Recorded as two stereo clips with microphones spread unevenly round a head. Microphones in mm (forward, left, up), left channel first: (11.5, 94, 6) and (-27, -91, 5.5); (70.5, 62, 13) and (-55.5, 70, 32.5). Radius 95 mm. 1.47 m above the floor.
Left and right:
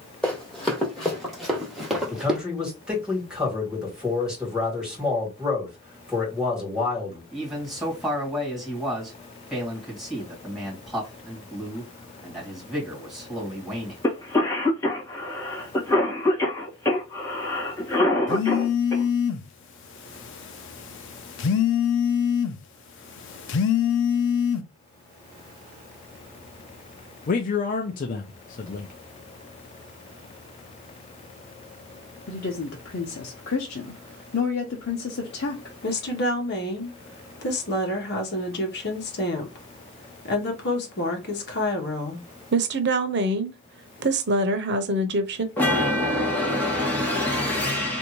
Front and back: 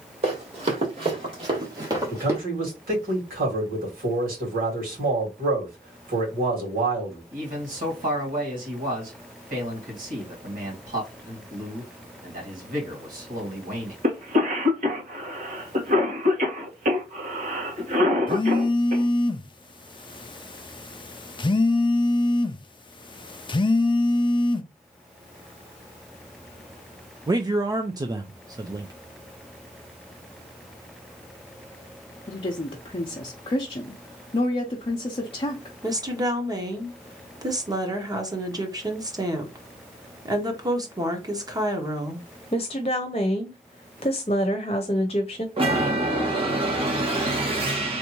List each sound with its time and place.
0.2 s running footsteps: 165° left, 2.5 m; by 2.4 s 175° left, 1.5 m
2.1 s a man speaking: 170° left, 2 m
7.3 s a man speaking: 170° left, 2.5 m
14.0 s a cough: 155° left, 1.7 m
18.3 s a phone buzzing: 50° left, 0.5 m
27.3 s a man speaking: 115° left, 0.5 m
32.3 s a woman speaking: 45° left, 0.8 m
35.8 s a woman speaking: 115° left, 1.2 m
42.5 s a woman speaking: 65° right, 0.6 m
45.6 s a chime: 160° left, 1.2 m